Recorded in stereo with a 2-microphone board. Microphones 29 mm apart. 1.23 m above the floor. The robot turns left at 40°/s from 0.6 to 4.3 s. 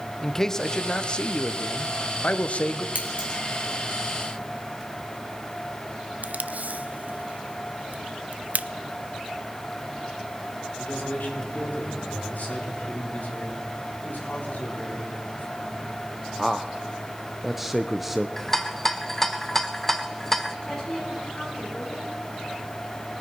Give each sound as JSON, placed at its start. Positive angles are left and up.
{"t": 0.2, "sound": "a man speaking", "azimuth_deg": 155, "distance_m": 0.8}
{"t": 3.0, "sound": "scissors", "side_deg": -65, "distance_m": 2.5}
{"t": 6.2, "sound": "tape being pulled", "side_deg": -60, "distance_m": 0.5}
{"t": 10.8, "sound": "a man speaking", "side_deg": 75, "distance_m": 3.0}
{"t": 16.4, "sound": "a man speaking", "side_deg": -5, "distance_m": 0.5}
{"t": 18.4, "sound": "a rattle", "side_deg": 15, "distance_m": 0.9}
{"t": 20.7, "sound": "a woman speaking", "side_deg": 15, "distance_m": 7.5}